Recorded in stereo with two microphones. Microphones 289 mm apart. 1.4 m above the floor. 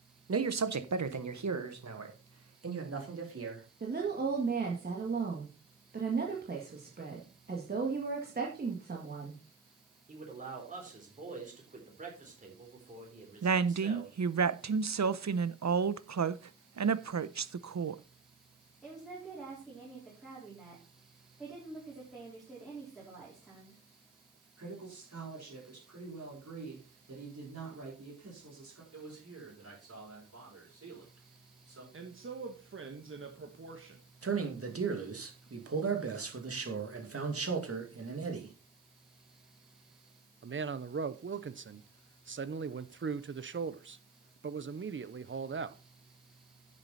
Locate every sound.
0.3 s a man speaking: 50° right (ahead or behind), 1.1 m
3.8 s a woman speaking: 35° right (ahead or behind), 1.9 m
10.1 s a man speaking: 25° right (ahead or behind), 4 m
13.4 s a woman speaking: 70° right (ahead or behind), 0.7 m
18.8 s a woman speaking: centre (ahead or behind), 4 m
24.6 s a woman speaking: 60° right (ahead or behind), 4.5 m
28.9 s a man speaking: 60° right (ahead or behind), 6.5 m
31.9 s a man speaking: 45° right (ahead or behind), 1.3 m
34.2 s a man speaking: 55° right (ahead or behind), 2.5 m
40.4 s a man speaking: 45° right (ahead or behind), 0.7 m